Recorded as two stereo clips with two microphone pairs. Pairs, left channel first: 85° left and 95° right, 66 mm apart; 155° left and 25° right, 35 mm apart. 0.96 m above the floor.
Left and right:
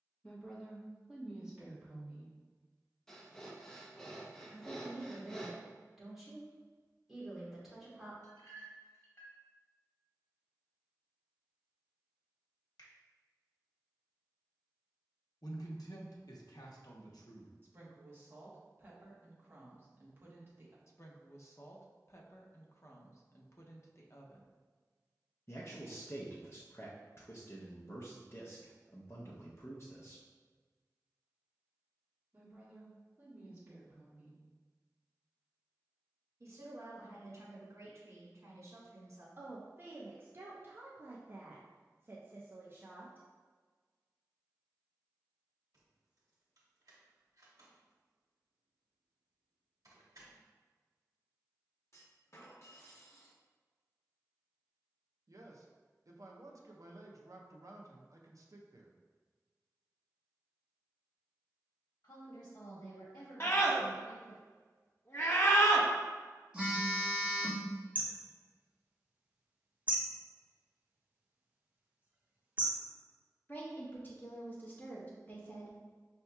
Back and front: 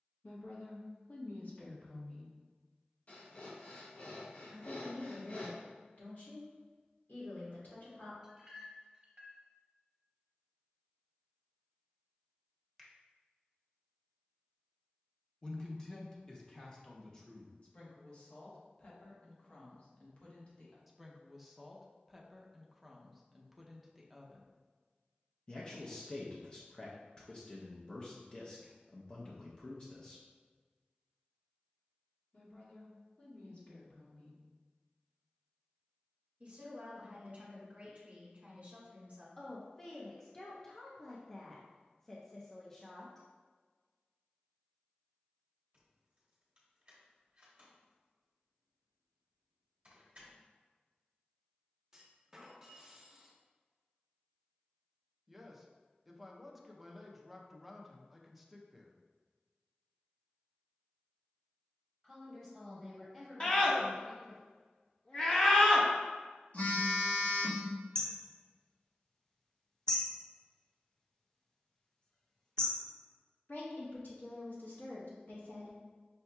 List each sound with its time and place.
0.2 s a woman speaking: 155° left, 0.9 m; by 2.3 s 170° right, 2.5 m
3.1 s breathing: 160° left, 0.7 m
4.5 s a woman speaking: 175° left, 1.7 m
8.2 s a clink: 45° left, 0.9 m
12.8 s a finger snap: 75° left, 0.9 m
15.4 s a man speaking: 85° left, 0.8 m
17.6 s a woman speaking: 150° right, 1.1 m
20.9 s a woman speaking: 70° left, 0.6 m
25.5 s a man speaking: 105° left, 0.5 m
32.3 s a woman speaking: 160° right, 1.9 m
36.4 s a woman speaking: 75° right, 1.5 m
39.4 s a woman speaking: 140° right, 0.5 m
45.7 s keys jangling: 85° right, 1.2 m
51.9 s a clunk: 55° left, 0.7 m
55.3 s a man speaking: 115° right, 0.5 m
62.0 s a woman speaking: 80° left, 1.0 m
63.4 s a scream: 110° left, 0.7 m
66.5 s a phone buzzing: 175° right, 1.5 m
68.0 s hammering: 155° right, 0.6 m
73.5 s a woman speaking: 140° left, 1.0 m